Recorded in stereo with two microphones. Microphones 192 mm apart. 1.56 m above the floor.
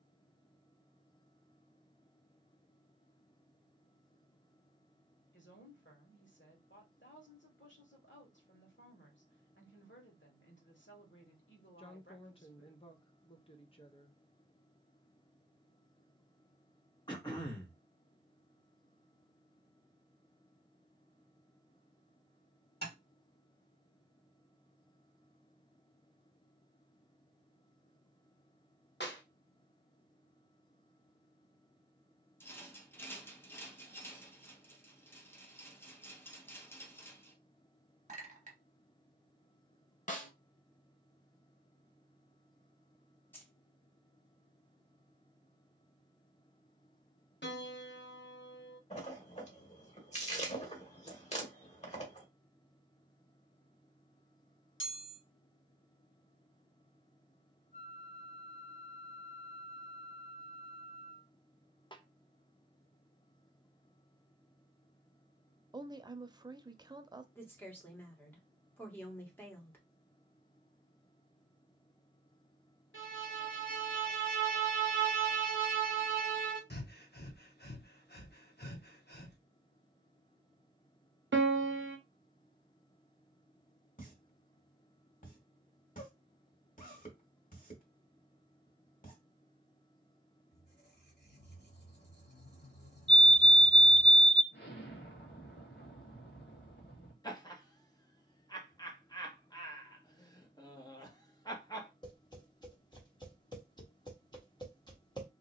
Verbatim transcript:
His own firm, he said, bought thousands of bushels of oats from the farmers and converted them into the celebrated Eagle Eye John breakfast Thornton food. and Buck looked at each other. Only I'm afraid we can't all... It scarcely mattered, for he only failed.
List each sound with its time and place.
5.3 s a woman speaking: 80° left, 1.5 m
11.8 s a woman speaking: 30° left (ahead or behind), 0.8 m
17.1 s throat clearing: 25° left (ahead or behind), 1.2 m
22.8 s tapping: 55° left (ahead or behind), 2 m
29.0 s a clap: 65° left (ahead or behind), 1.2 m
32.4 s a rattle: 10° left (ahead or behind), 0.8 m
38.1 s a clink: 40° right (ahead or behind), 1.0 m
40.1 s a snare drum: 40° left (ahead or behind), 0.9 m
43.3 s keys jangling: 10° left (ahead or behind), 1.7 m
47.4 s a piano: 65° left (ahead or behind), 1.0 m
48.9 s a splash: 35° left (ahead or behind), 1.4 m
54.8 s a chime: 75° left (ahead or behind), 1.1 m
57.7 s a flute: 50° left (ahead or behind), 2 m
61.9 s a snare drum: 25° left (ahead or behind), 0.5 m
65.7 s a woman speaking: 20° right (ahead or behind), 0.6 m
67.3 s a woman speaking: 10° left (ahead or behind), 1.5 m
72.9 s a violin: 85° left, 1.7 m
76.7 s breathing: 60° left (ahead or behind), 0.9 m
81.3 s a piano: 80° right, 0.6 m
84.0 s a pop: 45° left (ahead or behind), 1.8 m
90.5 s a squeak: 55° left (ahead or behind), 1.9 m
93.1 s a fire alarm: 5° left (ahead or behind), 0.6 m
94.5 s an explosion: 60° left (ahead or behind), 1.5 m
97.2 s laughter: 20° left (ahead or behind), 1.2 m
102.0 s tapping: 25° left (ahead or behind), 1.4 m